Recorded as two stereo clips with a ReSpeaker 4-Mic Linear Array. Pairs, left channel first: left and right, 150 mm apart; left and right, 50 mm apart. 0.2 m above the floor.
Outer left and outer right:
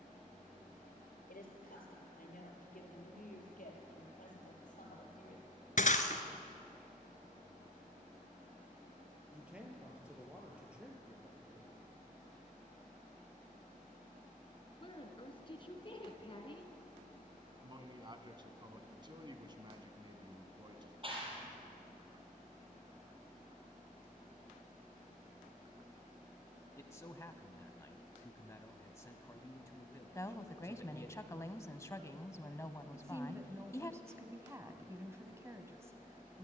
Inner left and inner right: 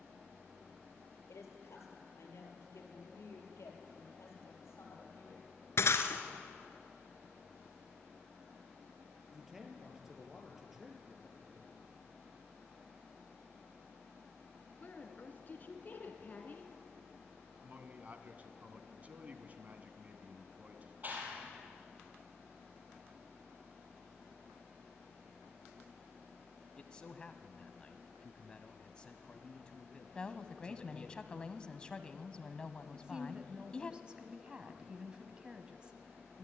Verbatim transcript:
Bhutan comes to the water to drink the water. Where on earth did you get it, Patty? Among the objects of public utility which magic may be employed to. It so happened that night, Cucumetto had sent Carlini to a village. Though with a great so many chucklings and shruggings when no one was by, no he had to be had even for the carriages.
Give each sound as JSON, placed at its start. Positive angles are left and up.
{"t": 1.3, "sound": "a woman speaking", "side_deg": 70, "distance_m": 4.5}
{"t": 5.8, "sound": "breaking glass", "side_deg": 60, "distance_m": 1.4}
{"t": 9.3, "sound": "a man speaking", "side_deg": -10, "distance_m": 4.0}
{"t": 14.8, "sound": "a woman speaking", "side_deg": 35, "distance_m": 2.5}
{"t": 17.6, "sound": "a man speaking", "side_deg": -30, "distance_m": 1.5}
{"t": 21.0, "sound": "a clap", "side_deg": -35, "distance_m": 4.5}
{"t": 26.8, "sound": "a man speaking", "side_deg": 20, "distance_m": 1.0}
{"t": 30.1, "sound": "a woman speaking", "side_deg": 20, "distance_m": 1.0}
{"t": 32.9, "sound": "a woman speaking", "side_deg": -20, "distance_m": 1.6}